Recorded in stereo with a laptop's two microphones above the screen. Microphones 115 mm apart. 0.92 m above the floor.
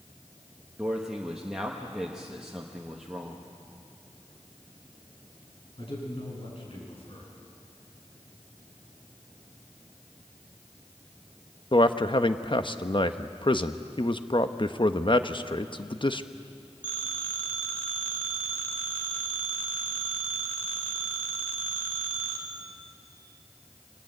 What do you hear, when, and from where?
0.8 s a man speaking: 5° right (ahead or behind), 1.4 m
5.8 s a man speaking: 55° left (ahead or behind), 9 m
11.7 s a man speaking: 45° left (ahead or behind), 1.0 m
16.8 s a phone ringing: 20° left (ahead or behind), 2 m